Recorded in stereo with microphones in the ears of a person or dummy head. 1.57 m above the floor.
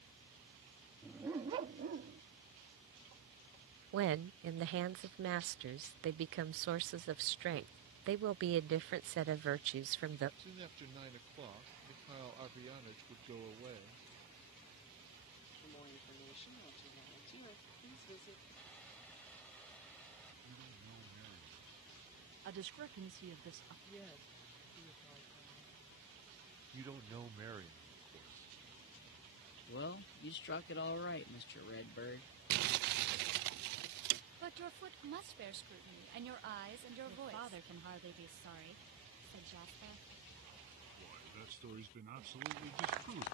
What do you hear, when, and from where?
1.0 s a dog barking: 5° left (ahead or behind); by 2.2 s 45° right (ahead or behind)
3.9 s a woman speaking: 55° right (ahead or behind)
10.4 s a man speaking: 25° right (ahead or behind)
15.6 s a woman speaking: 35° left (ahead or behind)
18.6 s crushing: 10° left (ahead or behind)
20.4 s a man speaking: 50° right (ahead or behind)
22.4 s a woman speaking: 55° right (ahead or behind)
23.9 s a woman speaking: 10° left (ahead or behind)
26.7 s a man speaking: 20° right (ahead or behind)
29.7 s a man speaking: 60° left (ahead or behind)
32.5 s crumpling: 60° right (ahead or behind)
34.4 s a woman speaking: 55° right (ahead or behind)
37.1 s a woman speaking: 75° right (ahead or behind)
41.0 s a man speaking: 50° right (ahead or behind)